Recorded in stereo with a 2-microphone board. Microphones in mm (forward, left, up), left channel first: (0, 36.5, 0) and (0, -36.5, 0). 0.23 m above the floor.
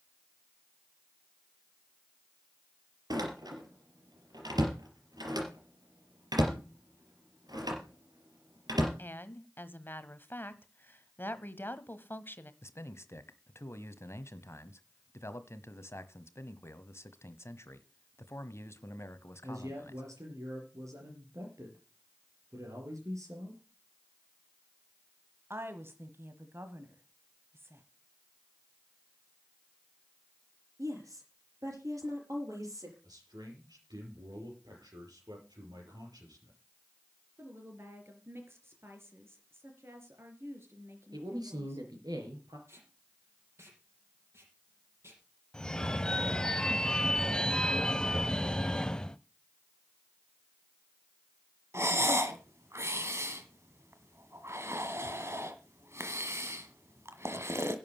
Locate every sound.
3.1 s a door slam: 60° right (ahead or behind), 3.5 m
9.0 s a woman speaking: 25° left (ahead or behind), 1.2 m
12.6 s a man speaking: 35° left (ahead or behind), 1.3 m
19.4 s a man speaking: 45° right (ahead or behind), 4.5 m
25.5 s a woman speaking: 35° right (ahead or behind), 1.4 m
30.8 s a woman speaking: 50° right (ahead or behind), 6.5 m
33.0 s a man speaking: 60° right (ahead or behind), 6 m
37.4 s a woman speaking: 35° right (ahead or behind), 4.5 m
41.1 s a man speaking: 60° right (ahead or behind), 5 m
42.7 s tape being pulled: 40° right (ahead or behind), 6.5 m
45.5 s a phone ringing: 10° left (ahead or behind), 0.6 m
51.7 s breathing: 35° right (ahead or behind), 1.6 m